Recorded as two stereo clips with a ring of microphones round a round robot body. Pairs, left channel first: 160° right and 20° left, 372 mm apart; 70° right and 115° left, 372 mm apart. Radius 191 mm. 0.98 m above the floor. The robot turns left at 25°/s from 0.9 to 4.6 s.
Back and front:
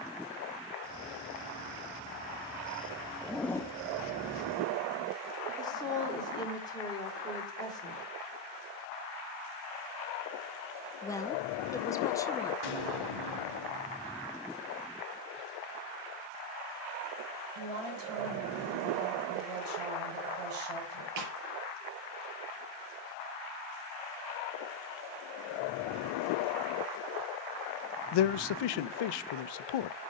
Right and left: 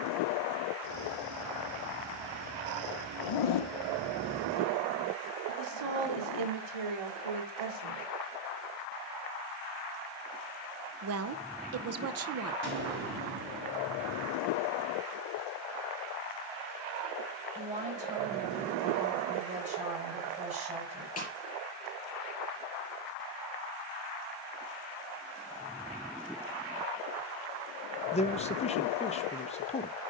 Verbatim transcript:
The soul is immaterial through its essence. Well, it was what she wrote. I want to tell you everything about the weird child that was sheltered. There's sufficient fish for their support.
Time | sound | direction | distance
3.2 | a zipper | 65° right | 0.5 m
5.5 | a woman speaking | 125° left | 2.5 m
11.0 | a woman speaking | 125° left | 0.8 m
12.6 | an explosion | 175° left | 2.5 m
17.6 | a woman speaking | 40° left | 5 m
21.2 | a snare drum | 15° right | 4.5 m
28.1 | a man speaking | 140° right | 0.5 m